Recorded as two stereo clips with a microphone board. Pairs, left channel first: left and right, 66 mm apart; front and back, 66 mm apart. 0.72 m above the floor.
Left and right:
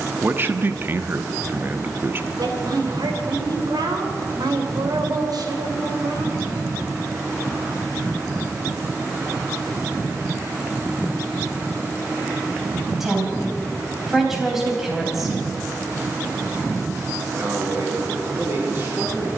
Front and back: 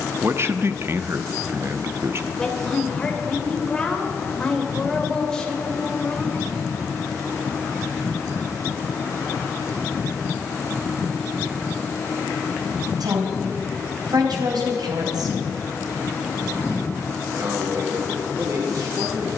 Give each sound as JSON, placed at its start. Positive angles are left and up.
{"t": 0.2, "sound": "a man speaking", "azimuth_deg": -140, "distance_m": 1.0}
{"t": 2.4, "sound": "a woman speaking", "azimuth_deg": -80, "distance_m": 3.0}
{"t": 13.0, "sound": "a woman speaking", "azimuth_deg": -175, "distance_m": 4.0}
{"t": 17.3, "sound": "a man speaking", "azimuth_deg": -145, "distance_m": 5.5}